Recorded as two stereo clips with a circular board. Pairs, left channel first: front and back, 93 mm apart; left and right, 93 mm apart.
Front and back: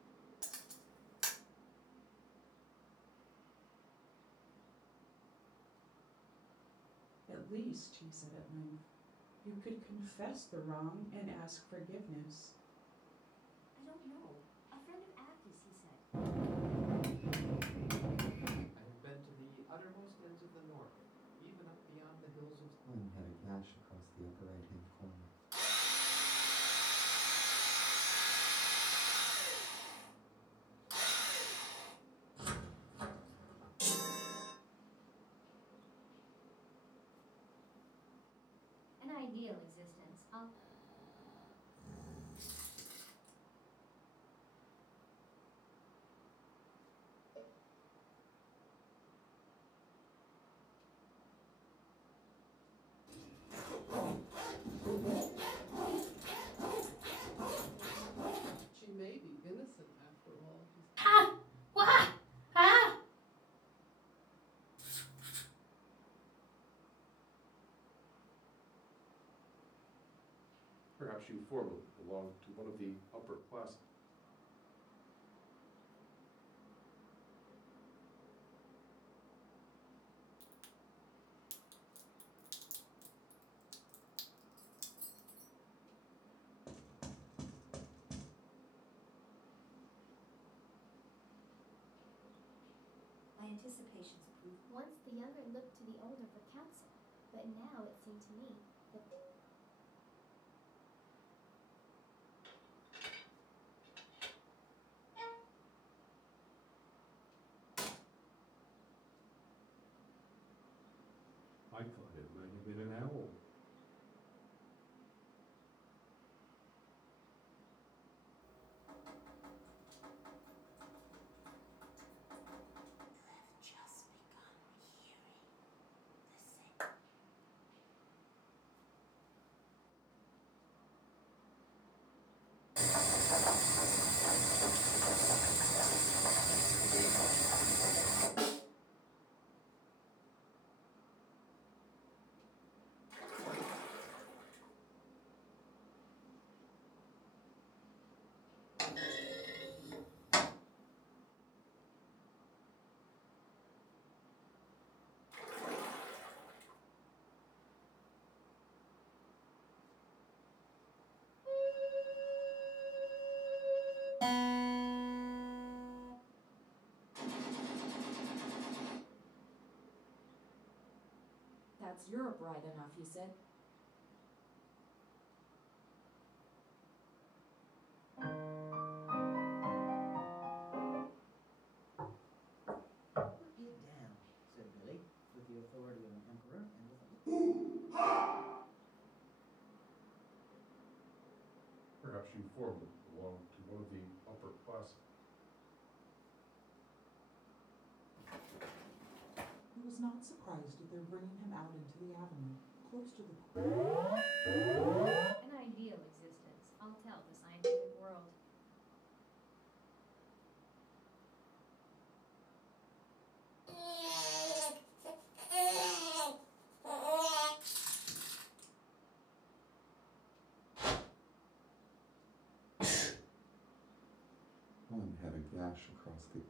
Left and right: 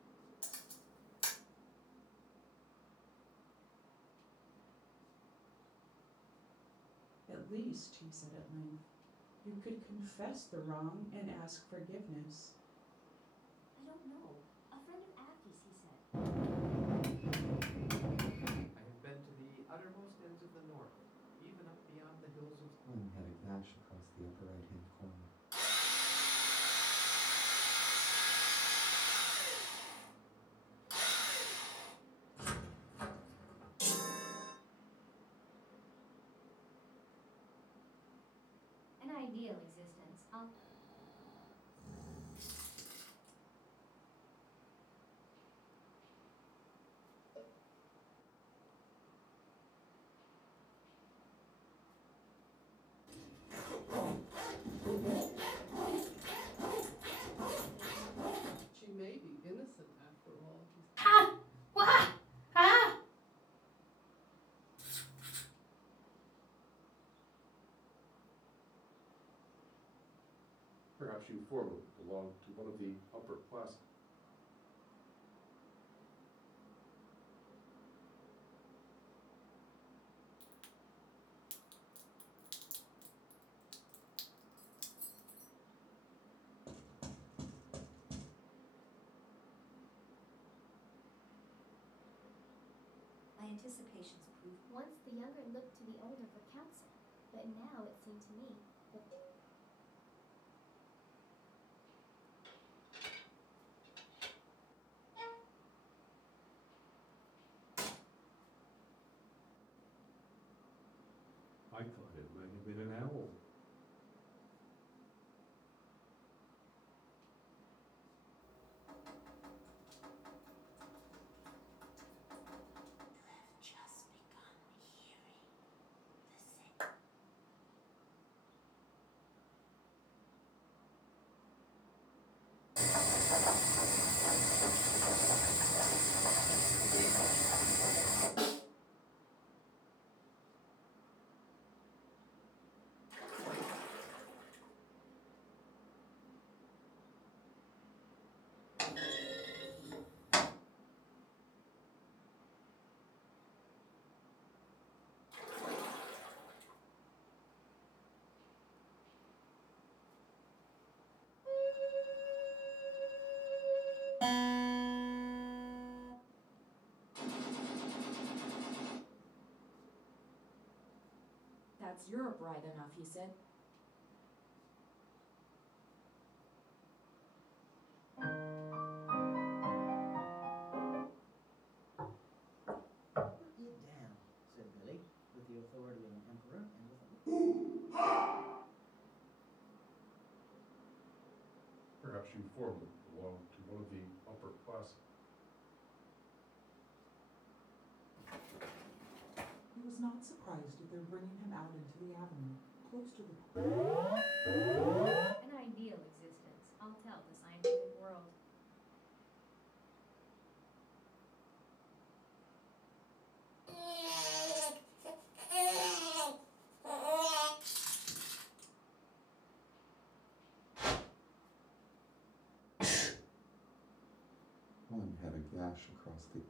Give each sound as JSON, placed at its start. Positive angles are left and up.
{"t": 0.4, "sound": "a camera shutter", "azimuth_deg": 95, "distance_m": 0.9}
{"t": 7.3, "sound": "a woman speaking", "azimuth_deg": -140, "distance_m": 0.7}
{"t": 13.8, "sound": "a woman speaking", "azimuth_deg": 65, "distance_m": 1.1}
{"t": 16.1, "sound": "a bell", "azimuth_deg": 140, "distance_m": 0.5}
{"t": 18.8, "sound": "a man speaking", "azimuth_deg": -160, "distance_m": 0.8}
{"t": 22.8, "sound": "a man speaking", "azimuth_deg": 155, "distance_m": 1.7}
{"t": 25.5, "sound": "a drill", "azimuth_deg": 140, "distance_m": 1.6}
{"t": 32.4, "sound": "a cupboard door", "azimuth_deg": 160, "distance_m": 0.6}
{"t": 33.8, "sound": "a chime", "azimuth_deg": 55, "distance_m": 1.0}
{"t": 39.0, "sound": "a woman speaking", "azimuth_deg": -170, "distance_m": 1.5}
{"t": 40.5, "sound": "snoring", "azimuth_deg": 70, "distance_m": 0.6}
{"t": 42.4, "sound": "a crack", "azimuth_deg": 150, "distance_m": 1.2}
{"t": 47.4, "sound": "a cowbell", "azimuth_deg": 45, "distance_m": 0.5}
{"t": 53.1, "sound": "a zipper", "azimuth_deg": -150, "distance_m": 1.3}
{"t": 58.7, "sound": "a woman speaking", "azimuth_deg": 15, "distance_m": 0.6}
{"t": 61.0, "sound": "a scream", "azimuth_deg": 145, "distance_m": 0.8}
{"t": 64.8, "sound": "writing", "azimuth_deg": -150, "distance_m": 1.6}
{"t": 71.0, "sound": "a man speaking", "azimuth_deg": -90, "distance_m": 0.8}
{"t": 80.4, "sound": "a crack", "azimuth_deg": 155, "distance_m": 0.5}
{"t": 84.6, "sound": "keys jangling", "azimuth_deg": 140, "distance_m": 1.5}
{"t": 86.7, "sound": "knocking", "azimuth_deg": -95, "distance_m": 0.6}
{"t": 93.4, "sound": "a woman speaking", "azimuth_deg": -175, "distance_m": 1.0}
{"t": 94.7, "sound": "a woman speaking", "azimuth_deg": 135, "distance_m": 0.7}
{"t": 99.1, "sound": "a cowbell", "azimuth_deg": 70, "distance_m": 0.9}
{"t": 102.4, "sound": "a dropped coin", "azimuth_deg": 120, "distance_m": 1.3}
{"t": 105.2, "sound": "a violin", "azimuth_deg": 60, "distance_m": 0.6}
{"t": 107.8, "sound": "a gunshot", "azimuth_deg": -90, "distance_m": 0.7}
{"t": 111.7, "sound": "a man speaking", "azimuth_deg": -145, "distance_m": 0.5}
{"t": 118.4, "sound": "dripping", "azimuth_deg": 180, "distance_m": 1.6}
{"t": 123.1, "sound": "whispering", "azimuth_deg": 165, "distance_m": 0.7}
{"t": 126.8, "sound": "a clap", "azimuth_deg": -120, "distance_m": 0.7}
{"t": 132.8, "sound": "boiling", "azimuth_deg": 110, "distance_m": 1.2}
{"t": 138.4, "sound": "a snare drum", "azimuth_deg": 60, "distance_m": 0.9}
{"t": 143.1, "sound": "a splash", "azimuth_deg": 50, "distance_m": 1.1}
{"t": 148.8, "sound": "a clunk", "azimuth_deg": 30, "distance_m": 0.8}
{"t": 155.3, "sound": "a splash", "azimuth_deg": 60, "distance_m": 1.0}
{"t": 161.4, "sound": "a flute", "azimuth_deg": 40, "distance_m": 0.7}
{"t": 164.2, "sound": "a guitar", "azimuth_deg": -155, "distance_m": 1.3}
{"t": 167.2, "sound": "a gunshot", "azimuth_deg": 125, "distance_m": 1.3}
{"t": 171.8, "sound": "a woman speaking", "azimuth_deg": -160, "distance_m": 1.0}
{"t": 178.2, "sound": "a piano", "azimuth_deg": 140, "distance_m": 1.4}
{"t": 182.0, "sound": "knocking", "azimuth_deg": -150, "distance_m": 1.4}
{"t": 183.4, "sound": "a man speaking", "azimuth_deg": -45, "distance_m": 0.8}
{"t": 187.3, "sound": "a shout", "azimuth_deg": 145, "distance_m": 1.1}
{"t": 192.0, "sound": "a man speaking", "azimuth_deg": 160, "distance_m": 1.4}
{"t": 198.2, "sound": "running footsteps", "azimuth_deg": 135, "distance_m": 1.4}
{"t": 199.8, "sound": "a woman speaking", "azimuth_deg": 150, "distance_m": 1.0}
{"t": 203.6, "sound": "an alarm", "azimuth_deg": 145, "distance_m": 2.0}
{"t": 205.4, "sound": "a woman speaking", "azimuth_deg": 145, "distance_m": 0.6}
{"t": 207.6, "sound": "a cowbell", "azimuth_deg": -140, "distance_m": 0.5}
{"t": 213.7, "sound": "a baby crying", "azimuth_deg": -40, "distance_m": 0.8}
{"t": 217.6, "sound": "a crack", "azimuth_deg": 175, "distance_m": 1.5}
{"t": 220.8, "sound": "a whoosh", "azimuth_deg": -165, "distance_m": 1.1}
{"t": 222.8, "sound": "breathing", "azimuth_deg": -175, "distance_m": 1.4}
{"t": 224.9, "sound": "a man speaking", "azimuth_deg": 130, "distance_m": 0.6}